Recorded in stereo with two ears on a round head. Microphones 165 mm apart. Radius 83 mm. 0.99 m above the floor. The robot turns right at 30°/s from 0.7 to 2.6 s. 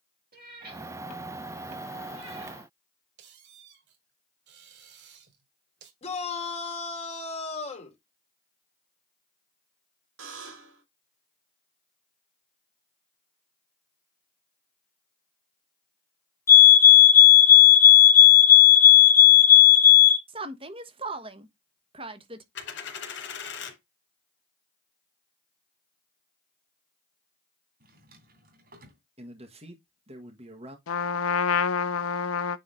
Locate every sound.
0.3 s a cat meowing: 55° right (ahead or behind), 4.5 m; by 2.6 s 65° right (ahead or behind), 4.5 m
3.2 s a squeak: 60° right (ahead or behind), 1.8 m
6.0 s a shout: 35° left (ahead or behind), 3 m
10.2 s a buzzer: 75° right (ahead or behind), 3.5 m
16.5 s a fire alarm: 15° left (ahead or behind), 1.3 m
20.3 s a woman speaking: 30° right (ahead or behind), 1.1 m
22.6 s a dropped coin: 70° left (ahead or behind), 2.5 m
27.8 s a drawer: 50° right (ahead or behind), 2.5 m
29.2 s a man speaking: 35° right (ahead or behind), 1.5 m
30.9 s a trumpet: 85° left, 0.7 m